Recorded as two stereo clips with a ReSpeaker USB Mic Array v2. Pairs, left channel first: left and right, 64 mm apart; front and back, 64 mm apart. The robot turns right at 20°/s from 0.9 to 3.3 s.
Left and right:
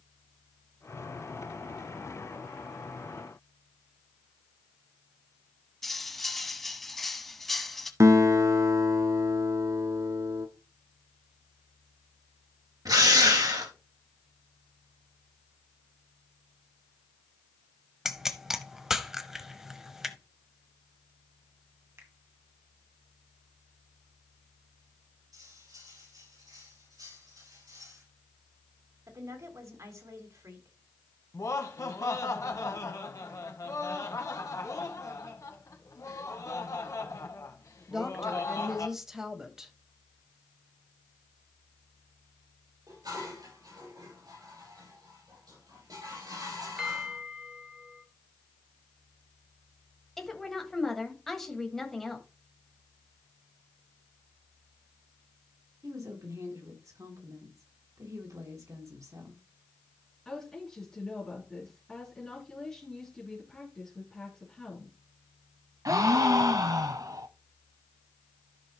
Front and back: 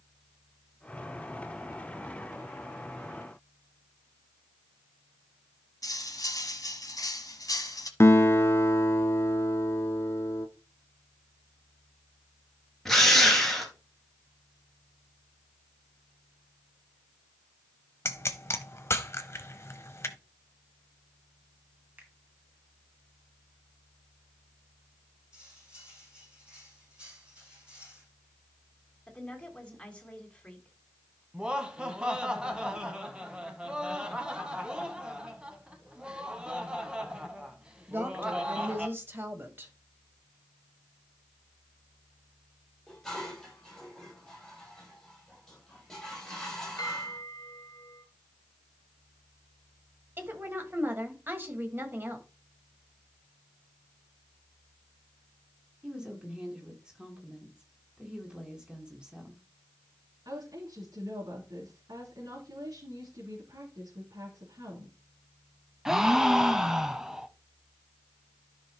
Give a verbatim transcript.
But the Nugget was an isolated freak. Doctor and Missus Talbot. If it were not for Mother, I should read nothing else. He was open-handed with his compliments, but he would lay his guns himself. I was anxious to know about this, as inoculation used to be the practice with packs of hounds.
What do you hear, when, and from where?
5.8 s cutlery clinking: 5° left, 1.0 m
8.0 s a guitar: 50° right, 0.7 m
12.8 s a drill: 85° right, 2.5 m
18.1 s a pop: 10° right, 0.8 m
22.0 s a finger snap: 120° right, 1.7 m
25.3 s cutlery clinking: 105° right, 7 m
29.1 s a woman speaking: 70° right, 3 m
31.3 s laughter: 105° left, 1.6 m
37.9 s a woman speaking: 165° right, 1.4 m
42.9 s dishes clattering: 90° right, 7.5 m
46.8 s a bell: 10° right, 0.9 m
50.2 s a woman speaking: 170° left, 1.5 m
55.8 s a woman speaking: 105° right, 3 m
60.2 s a woman speaking: 170° left, 3 m
65.8 s a gasp: 95° right, 0.7 m